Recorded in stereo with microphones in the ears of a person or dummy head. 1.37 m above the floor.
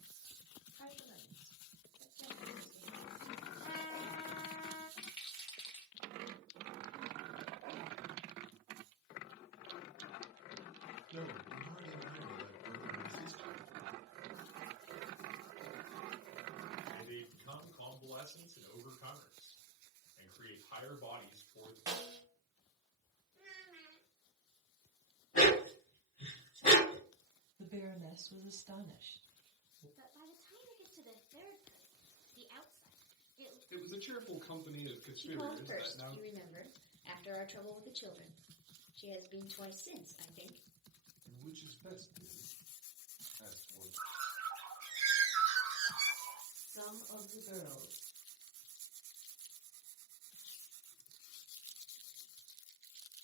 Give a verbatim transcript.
No, I'm hardly They become convalescents and overcomers and create higher bodies for them. The Baroness was astonished. But by the time I get to the third place, the outside, it, it was a cheerful company of conspirators. She called first, that now... you remember, after our trouble with the children. She has been twice since, I think. And which is best, Lily? Asked one. Some of the girls.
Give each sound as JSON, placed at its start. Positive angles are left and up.
{"t": 0.7, "sound": "a woman speaking", "side_deg": 75, "distance_m": 1.3}
{"t": 3.6, "sound": "a trumpet", "side_deg": 40, "distance_m": 1.4}
{"t": 5.0, "sound": "a rattle", "side_deg": 30, "distance_m": 0.7}
{"t": 11.1, "sound": "a man speaking", "side_deg": -40, "distance_m": 0.8}
{"t": 16.9, "sound": "a man speaking", "side_deg": 65, "distance_m": 1.5}
{"t": 21.9, "sound": "a snare drum", "side_deg": -15, "distance_m": 0.8}
{"t": 23.4, "sound": "a child speaking", "side_deg": -10, "distance_m": 0.8}
{"t": 25.3, "sound": "a dog barking", "side_deg": 55, "distance_m": 1.8}
{"t": 27.6, "sound": "a woman speaking", "side_deg": -20, "distance_m": 0.8}
{"t": 30.0, "sound": "a woman speaking", "side_deg": -20, "distance_m": 0.5}
{"t": 33.7, "sound": "a man speaking", "side_deg": 70, "distance_m": 1.5}
{"t": 35.2, "sound": "a woman speaking", "side_deg": 30, "distance_m": 0.7}
{"t": 41.2, "sound": "a man speaking", "side_deg": -40, "distance_m": 0.7}
{"t": 44.0, "sound": "a bird", "side_deg": -85, "distance_m": 0.5}
{"t": 46.6, "sound": "a woman speaking", "side_deg": 50, "distance_m": 1.5}